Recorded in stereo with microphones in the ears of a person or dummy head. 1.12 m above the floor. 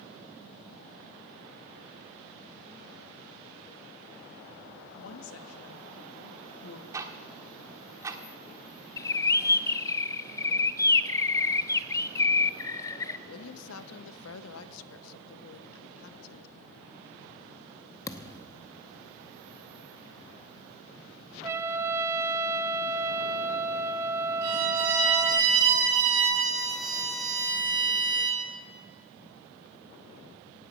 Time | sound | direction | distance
5.0 | a woman speaking | 80° left | 1.6 m
6.9 | ticking | 15° right (ahead or behind) | 1.2 m
9.0 | a bird | 15° left (ahead or behind) | 0.6 m
13.3 | a woman speaking | 75° left (ahead or behind) | 0.9 m
18.1 | a thud | 15° left (ahead or behind) | 0.7 m
21.4 | a trumpet | 15° right (ahead or behind) | 0.9 m
24.4 | a violin | 60° right (ahead or behind) | 7 m